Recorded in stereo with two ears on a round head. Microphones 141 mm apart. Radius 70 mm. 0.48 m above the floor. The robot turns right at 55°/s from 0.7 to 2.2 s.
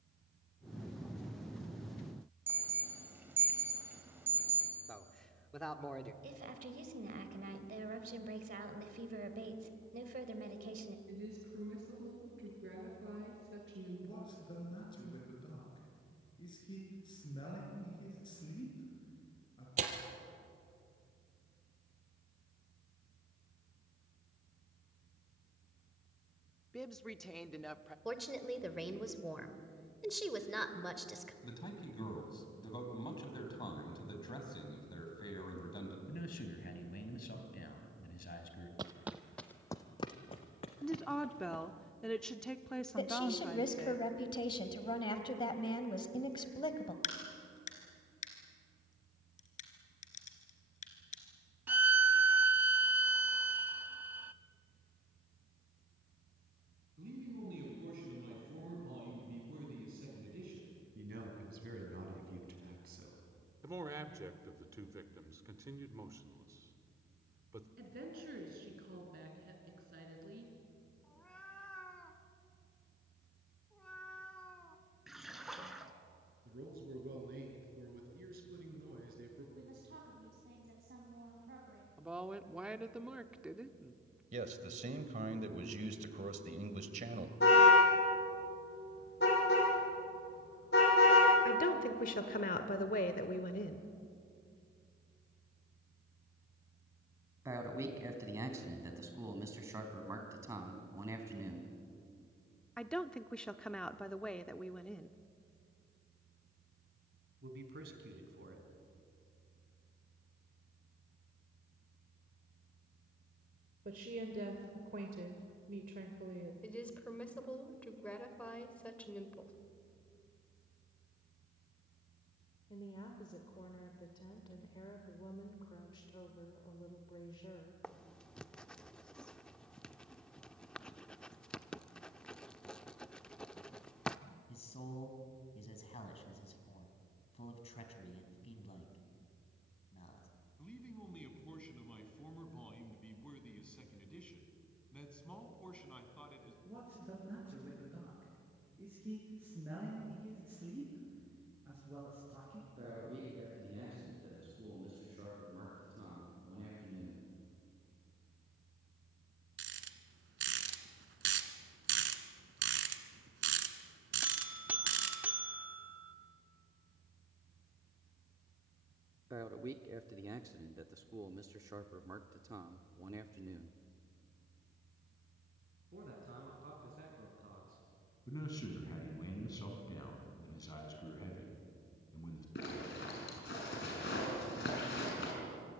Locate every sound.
2.5 s an alarm: 15° right (ahead or behind), 3 m
4.9 s a man speaking: 5° left (ahead or behind), 1.5 m
6.2 s a woman speaking: 55° right (ahead or behind), 2.5 m
11.1 s a woman speaking: 80° right, 8 m
14.0 s a man speaking: 30° left (ahead or behind), 7 m
19.8 s tearing paper: 50° right (ahead or behind), 3 m
26.7 s a woman speaking: 5° left (ahead or behind), 0.7 m
28.1 s a woman speaking: centre (ahead or behind), 2.0 m
31.4 s a man speaking: 30° left (ahead or behind), 4 m
36.1 s a man speaking: 65° left (ahead or behind), 3.5 m
38.8 s footsteps: 30° right (ahead or behind), 1.0 m; by 41.6 s 50° left (ahead or behind), 3 m
40.8 s a woman speaking: 5° left (ahead or behind), 0.8 m
43.0 s a woman speaking: 30° left (ahead or behind), 2 m
47.0 s a crack: 50° left (ahead or behind), 3 m
51.7 s a violin: 15° right (ahead or behind), 0.6 m
57.0 s a man speaking: 65° right (ahead or behind), 5.5 m
61.0 s a man speaking: 70° right (ahead or behind), 4.5 m
63.6 s a man speaking: 20° right (ahead or behind), 1.6 m
67.8 s a woman speaking: 65° right (ahead or behind), 5.5 m
71.0 s a cat meowing: 5° left (ahead or behind), 2.0 m
75.1 s a splash: centre (ahead or behind), 1.6 m
76.5 s a man speaking: 65° right (ahead or behind), 6.5 m
79.5 s a woman speaking: 75° right (ahead or behind), 3.5 m
82.0 s a woman speaking: 5° right (ahead or behind), 1.0 m
84.3 s a man speaking: 50° right (ahead or behind), 2.5 m
87.4 s a car horn: 75° left (ahead or behind), 9 m
91.5 s a woman speaking: 55° left (ahead or behind), 1.3 m
97.5 s a man speaking: 20° right (ahead or behind), 3.5 m
102.8 s a woman speaking: 5° left (ahead or behind), 0.7 m
107.4 s a man speaking: 75° right (ahead or behind), 4 m
113.8 s a woman speaking: 55° right (ahead or behind), 2 m
116.6 s a woman speaking: 10° left (ahead or behind), 2.5 m
122.7 s a woman speaking: 30° left (ahead or behind), 1.9 m
127.8 s writing: 5° left (ahead or behind), 0.6 m
134.5 s a man speaking: 40° left (ahead or behind), 3.5 m
140.6 s a man speaking: 5° left (ahead or behind), 3.5 m
146.7 s a man speaking: 15° right (ahead or behind), 6.5 m
152.8 s a man speaking: 40° right (ahead or behind), 6 m
159.6 s a rattle: 85° right, 1.7 m
164.2 s a buzzer: 10° right (ahead or behind), 1.4 m
169.3 s a man speaking: 20° right (ahead or behind), 0.9 m
175.9 s a man speaking: 60° right (ahead or behind), 4 m
178.3 s a man speaking: 25° left (ahead or behind), 4.5 m
182.6 s a zipper: 80° left, 6 m